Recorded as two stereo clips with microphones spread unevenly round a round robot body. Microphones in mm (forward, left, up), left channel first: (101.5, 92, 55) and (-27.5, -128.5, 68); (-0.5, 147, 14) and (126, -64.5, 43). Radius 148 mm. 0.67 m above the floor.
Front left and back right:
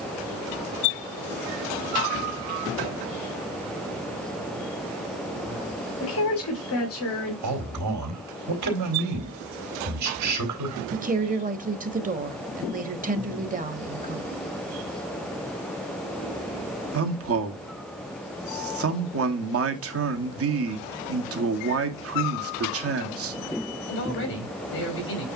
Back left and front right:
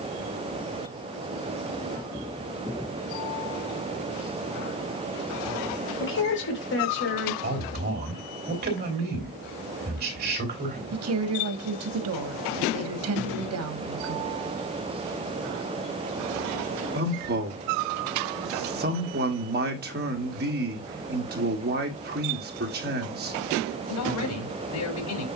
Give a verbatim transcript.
The carriage could fetch her. Hold on. What can that mean? And she shook her? He carried her lightly to the door and laid her tenderly down in the coat. Uncle, someone might turn thee into a white prince, perchance. Already, they are beginning.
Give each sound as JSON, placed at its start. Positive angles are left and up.
{"t": 6.0, "sound": "a woman speaking", "azimuth_deg": 85, "distance_m": 2.5}
{"t": 7.4, "sound": "a man speaking", "azimuth_deg": -120, "distance_m": 3.5}
{"t": 10.9, "sound": "a woman speaking", "azimuth_deg": -65, "distance_m": 1.3}
{"t": 16.9, "sound": "a man speaking", "azimuth_deg": -110, "distance_m": 1.9}
{"t": 23.9, "sound": "a man speaking", "azimuth_deg": 105, "distance_m": 4.0}